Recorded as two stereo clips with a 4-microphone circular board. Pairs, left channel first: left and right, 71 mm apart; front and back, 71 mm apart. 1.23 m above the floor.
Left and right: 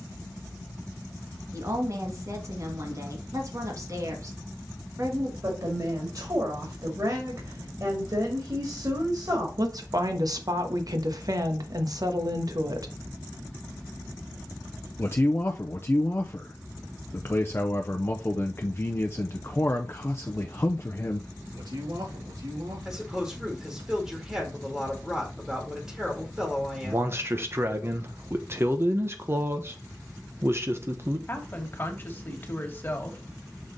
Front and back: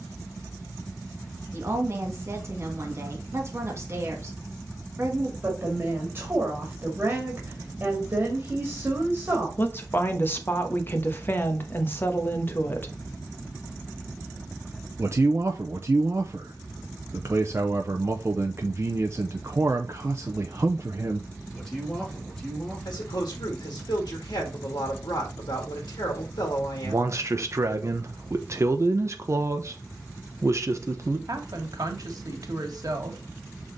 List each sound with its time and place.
1.5 s a woman speaking: 130° right, 2 m
5.4 s a woman speaking: 125° right, 2 m
9.6 s a woman speaking: 60° right, 1.1 m
15.0 s a man speaking: 140° left, 0.6 m
21.5 s a man speaking: 80° right, 3 m
22.9 s a man speaking: 10° right, 1.7 m
26.8 s a man speaking: 140° right, 0.8 m
31.3 s a woman speaking: 150° left, 1.6 m